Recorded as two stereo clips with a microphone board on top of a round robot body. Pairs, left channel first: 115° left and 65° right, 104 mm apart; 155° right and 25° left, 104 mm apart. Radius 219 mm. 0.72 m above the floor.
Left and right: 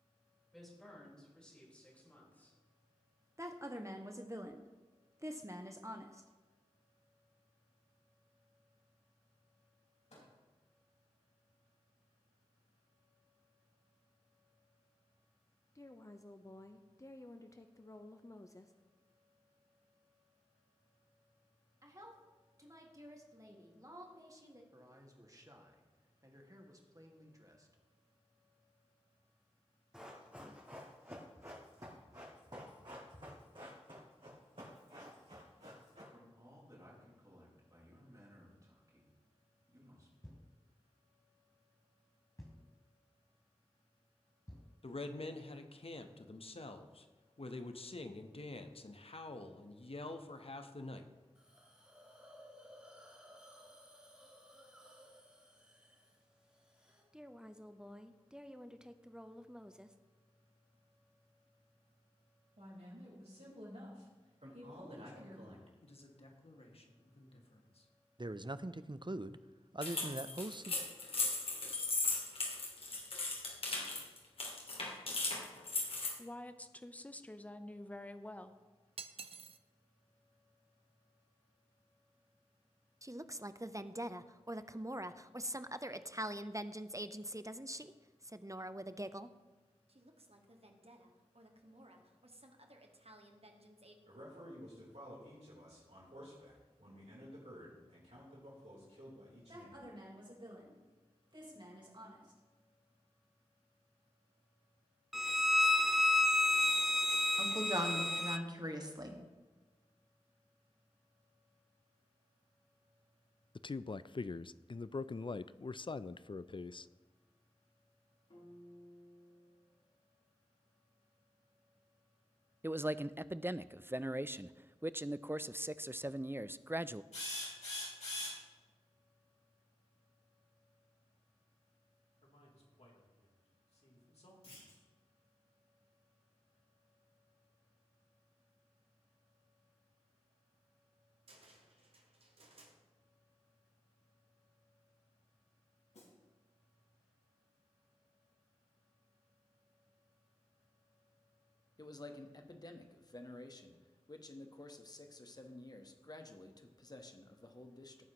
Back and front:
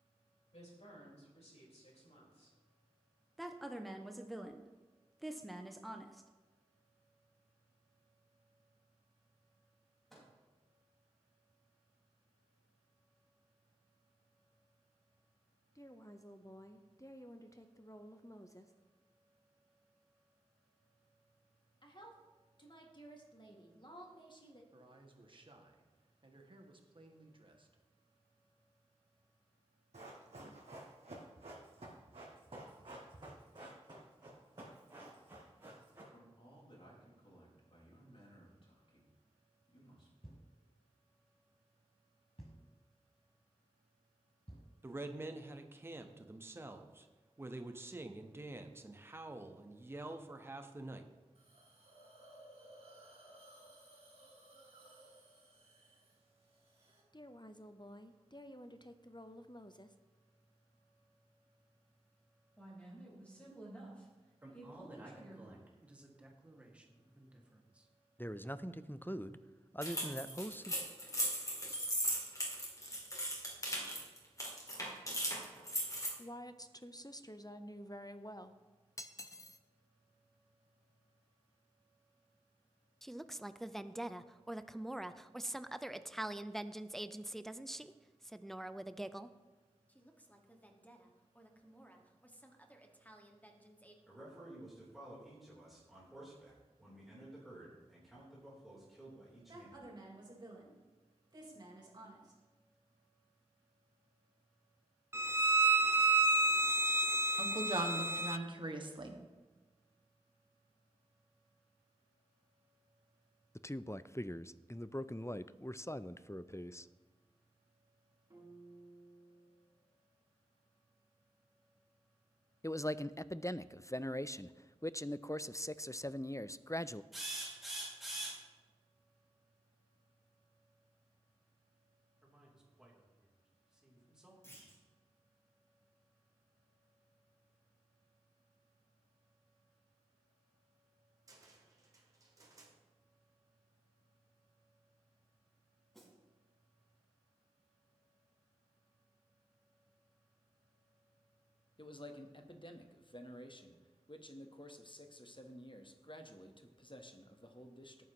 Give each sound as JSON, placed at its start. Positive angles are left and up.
{"t": 0.5, "sound": "a woman speaking", "azimuth_deg": -155, "distance_m": 4.0}
{"t": 3.4, "sound": "a woman speaking", "azimuth_deg": -70, "distance_m": 1.1}
{"t": 10.1, "sound": "a microwave", "azimuth_deg": 115, "distance_m": 5.0}
{"t": 15.8, "sound": "a woman speaking", "azimuth_deg": 160, "distance_m": 0.9}
{"t": 21.8, "sound": "a woman speaking", "azimuth_deg": -120, "distance_m": 2.0}
{"t": 24.7, "sound": "a man speaking", "azimuth_deg": -10, "distance_m": 1.9}
{"t": 29.9, "sound": "running footsteps", "azimuth_deg": 15, "distance_m": 2.5}
{"t": 36.1, "sound": "a man speaking", "azimuth_deg": -125, "distance_m": 4.5}
{"t": 40.2, "sound": "a thud", "azimuth_deg": 175, "distance_m": 0.6}
{"t": 44.8, "sound": "a man speaking", "azimuth_deg": 90, "distance_m": 1.1}
{"t": 51.4, "sound": "a hiss", "azimuth_deg": 15, "distance_m": 4.5}
{"t": 57.1, "sound": "a woman speaking", "azimuth_deg": -145, "distance_m": 0.9}
{"t": 62.6, "sound": "a woman speaking", "azimuth_deg": -80, "distance_m": 4.0}
{"t": 64.4, "sound": "a man speaking", "azimuth_deg": -50, "distance_m": 4.0}
{"t": 65.8, "sound": "a man speaking", "azimuth_deg": 100, "distance_m": 2.0}
{"t": 68.2, "sound": "a man speaking", "azimuth_deg": -90, "distance_m": 0.7}
{"t": 69.8, "sound": "keys jangling", "azimuth_deg": 140, "distance_m": 2.0}
{"t": 76.2, "sound": "a woman speaking", "azimuth_deg": 180, "distance_m": 0.9}
{"t": 79.0, "sound": "cutlery clinking", "azimuth_deg": -95, "distance_m": 0.5}
{"t": 83.0, "sound": "a woman speaking", "azimuth_deg": -75, "distance_m": 0.8}
{"t": 89.9, "sound": "a woman speaking", "azimuth_deg": -85, "distance_m": 1.6}
{"t": 94.1, "sound": "a man speaking", "azimuth_deg": -65, "distance_m": 3.5}
{"t": 99.5, "sound": "a woman speaking", "azimuth_deg": -25, "distance_m": 3.5}
{"t": 105.1, "sound": "a violin", "azimuth_deg": 20, "distance_m": 0.9}
{"t": 107.4, "sound": "a woman speaking", "azimuth_deg": -15, "distance_m": 1.7}
{"t": 113.5, "sound": "a man speaking", "azimuth_deg": 140, "distance_m": 0.5}
{"t": 118.3, "sound": "a guitar", "azimuth_deg": 80, "distance_m": 5.5}
{"t": 122.6, "sound": "a man speaking", "azimuth_deg": -120, "distance_m": 0.6}
{"t": 127.1, "sound": "a drill", "azimuth_deg": 110, "distance_m": 4.0}
{"t": 132.2, "sound": "a man speaking", "azimuth_deg": 105, "distance_m": 3.0}
{"t": 134.4, "sound": "a clunk", "azimuth_deg": 135, "distance_m": 4.0}
{"t": 141.3, "sound": "a cupboard door", "azimuth_deg": -35, "distance_m": 1.2}
{"t": 145.9, "sound": "a snare drum", "azimuth_deg": 115, "distance_m": 2.0}
{"t": 151.8, "sound": "a man speaking", "azimuth_deg": 165, "distance_m": 1.2}